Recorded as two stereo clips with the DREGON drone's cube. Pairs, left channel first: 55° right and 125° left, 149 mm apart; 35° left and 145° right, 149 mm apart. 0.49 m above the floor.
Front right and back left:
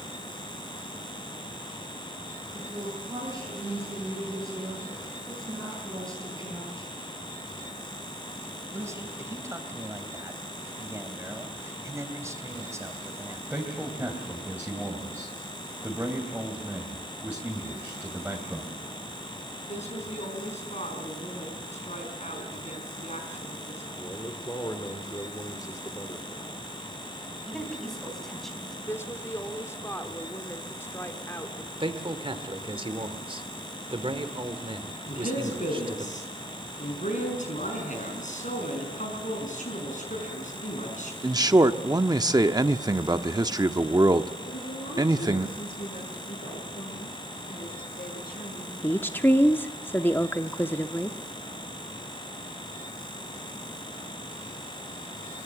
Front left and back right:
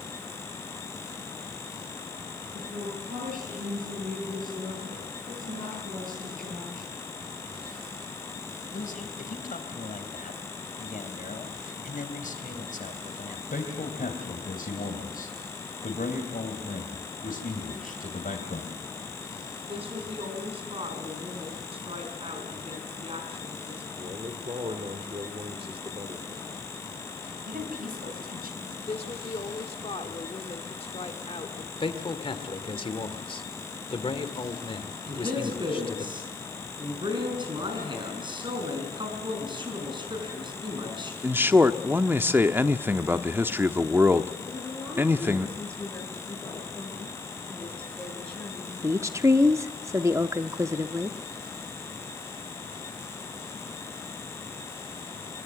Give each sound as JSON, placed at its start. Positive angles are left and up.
{"t": 2.5, "sound": "a woman speaking", "azimuth_deg": -170, "distance_m": 9.5}
{"t": 8.7, "sound": "a man speaking", "azimuth_deg": 55, "distance_m": 3.5}
{"t": 13.5, "sound": "a man speaking", "azimuth_deg": 45, "distance_m": 3.0}
{"t": 19.7, "sound": "a woman speaking", "azimuth_deg": -95, "distance_m": 4.5}
{"t": 24.0, "sound": "a man speaking", "azimuth_deg": -115, "distance_m": 1.9}
{"t": 27.4, "sound": "a woman speaking", "azimuth_deg": -145, "distance_m": 4.0}
{"t": 28.9, "sound": "a woman speaking", "azimuth_deg": 10, "distance_m": 1.7}
{"t": 31.8, "sound": "a man speaking", "azimuth_deg": 80, "distance_m": 2.0}
{"t": 35.1, "sound": "a man speaking", "azimuth_deg": -90, "distance_m": 6.0}
{"t": 41.2, "sound": "a man speaking", "azimuth_deg": 155, "distance_m": 0.8}
{"t": 44.5, "sound": "a woman speaking", "azimuth_deg": -50, "distance_m": 8.0}
{"t": 48.8, "sound": "a woman speaking", "azimuth_deg": -110, "distance_m": 0.7}